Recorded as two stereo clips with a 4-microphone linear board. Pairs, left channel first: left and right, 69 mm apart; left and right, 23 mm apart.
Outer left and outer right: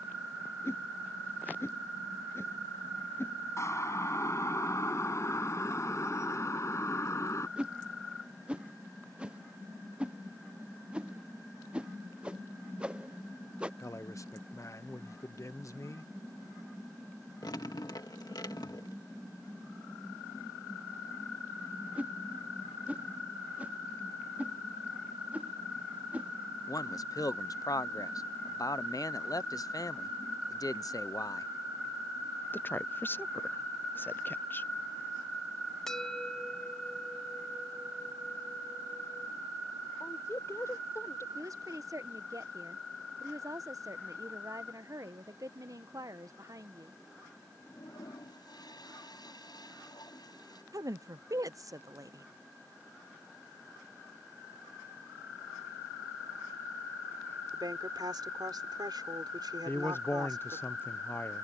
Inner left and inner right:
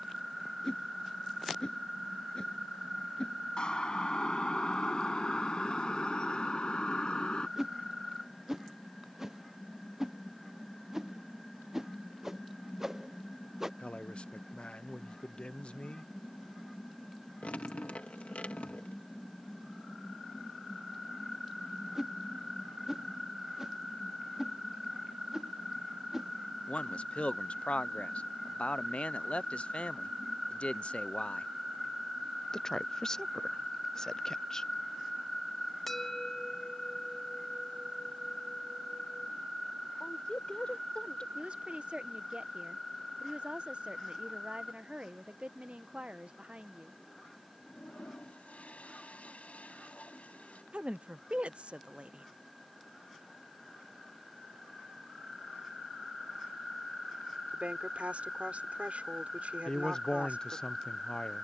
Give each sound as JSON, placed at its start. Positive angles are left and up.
{"t": 0.6, "sound": "a whoosh", "side_deg": 35}
{"t": 3.6, "sound": "a siren", "side_deg": 45}
{"t": 7.6, "sound": "a whoosh", "side_deg": -15}
{"t": 13.8, "sound": "a man speaking", "side_deg": 50}
{"t": 17.4, "sound": "dripping", "side_deg": 80}
{"t": 21.9, "sound": "a whoosh", "side_deg": -20}
{"t": 26.7, "sound": "a man speaking", "side_deg": 60}
{"t": 32.5, "sound": "a woman speaking", "side_deg": 30}
{"t": 35.9, "sound": "a bell", "side_deg": 10}
{"t": 40.0, "sound": "a woman speaking", "side_deg": 45}
{"t": 41.4, "sound": "a woman speaking", "side_deg": -55}
{"t": 47.6, "sound": "a toilet flushing", "side_deg": 80}
{"t": 50.7, "sound": "a woman speaking", "side_deg": -55}
{"t": 57.5, "sound": "a woman speaking", "side_deg": -85}
{"t": 59.6, "sound": "a man speaking", "side_deg": 30}